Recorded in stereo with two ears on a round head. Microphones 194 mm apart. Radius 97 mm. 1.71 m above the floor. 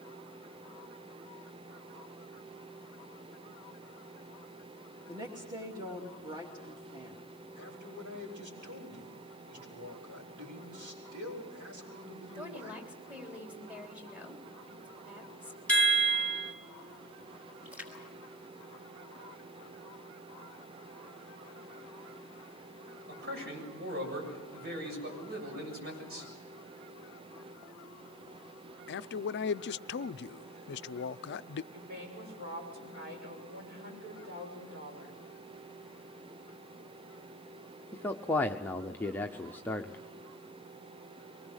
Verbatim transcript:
The next day dawned bright and fair. After what I have just told you, Mister Walcott, do you still ask me? Thorny likes clear leaves and berries, you know. Plants. Oppression, moreover, varies but little in its methods. After what I have just told you, Mister Walcott, do... The bank was robbed tonight of one hundred thousand dollars. He felt quiet now that he had actually started.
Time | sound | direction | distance
5.1 | a woman speaking | 20° right (ahead or behind) | 2.5 m
7.6 | a man speaking | 70° right (ahead or behind) | 7 m
12.3 | a woman speaking | 5° right (ahead or behind) | 4 m
15.7 | a chime | 5° left (ahead or behind) | 1.7 m
17.6 | a splash | 5° right (ahead or behind) | 3.5 m
23.1 | a man speaking | 50° right (ahead or behind) | 7.5 m
28.9 | a man speaking | 55° left (ahead or behind) | 0.5 m
31.7 | a woman speaking | 50° right (ahead or behind) | 7 m
37.9 | a man speaking | 10° left (ahead or behind) | 0.7 m